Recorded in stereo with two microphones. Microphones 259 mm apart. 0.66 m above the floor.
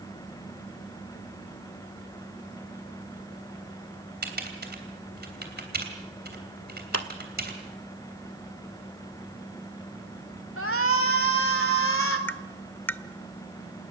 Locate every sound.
4.2 s typing on a keyboard: 40° right (ahead or behind), 3 m
6.9 s a clap: 70° left (ahead or behind), 1.5 m
10.6 s a shout: 55° left (ahead or behind), 2.5 m
12.3 s tapping: 5° left (ahead or behind), 0.6 m